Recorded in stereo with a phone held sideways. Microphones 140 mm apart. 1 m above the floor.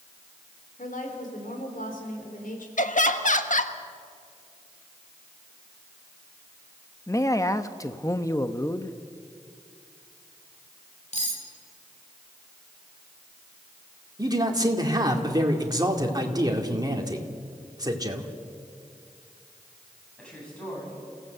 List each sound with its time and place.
0.8 s a woman speaking: 75° left (ahead or behind), 4 m
2.8 s laughter: 65° left (ahead or behind), 1.5 m
7.1 s a man speaking: 25° left (ahead or behind), 0.9 m
11.1 s cutlery clinking: 55° left (ahead or behind), 4 m
14.2 s a man speaking: 30° right (ahead or behind), 2 m
20.2 s a woman speaking: 10° left (ahead or behind), 9 m